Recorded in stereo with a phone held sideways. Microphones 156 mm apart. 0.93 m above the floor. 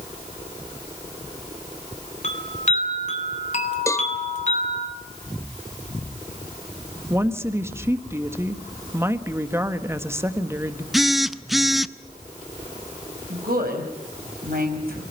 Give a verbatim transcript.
One city's chief deity might be regarded as a secondary. Good. Ranked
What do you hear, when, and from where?
2.2 s a chime: 45° left (ahead or behind), 3.5 m
3.9 s a cowbell: 20° left (ahead or behind), 0.9 m
7.1 s a woman speaking: 15° right (ahead or behind), 1.5 m
10.9 s a phone buzzing: centre (ahead or behind), 0.6 m
13.3 s a woman speaking: 70° right (ahead or behind), 5.5 m